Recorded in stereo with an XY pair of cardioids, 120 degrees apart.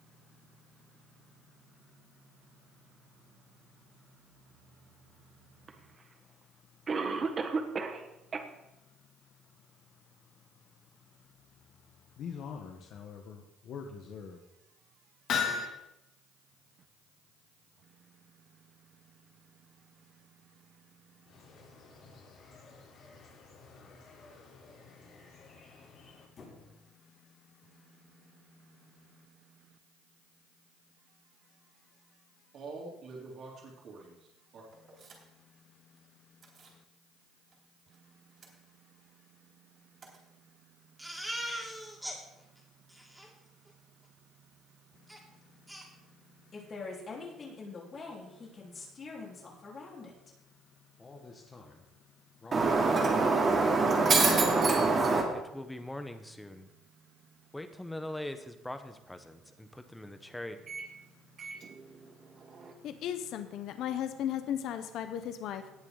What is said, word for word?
These honors, however, were deserved. All LibriVox recordings are... If there is anything in the way, he can steer himself around it. All this time, Robert... It will be morning soon. Wait till Menelaus has brought his presents and put them in the chariot. It is something that my husband has been satisfied with his wife.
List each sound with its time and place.
5.7 s a cough: 30° right, 1.7 m
12.2 s a man speaking: 60° left, 1.3 m
15.3 s hammering: 65° left, 2.5 m
21.2 s a bird: 60° left, 4 m
26.4 s a squeak: 50° left, 6.5 m
32.5 s a man speaking: 55° right, 3.5 m
34.7 s keys jangling: 45° right, 3.5 m
41.0 s a baby crying: 5° right, 3 m
46.5 s a woman speaking: 35° left, 4 m
51.0 s a man speaking: 30° left, 1.7 m
52.5 s breaking glass: 30° right, 2.5 m
55.3 s a man speaking: 10° left, 1.2 m
60.7 s a microwave: 45° right, 1.8 m
62.8 s a woman speaking: 70° left, 1.0 m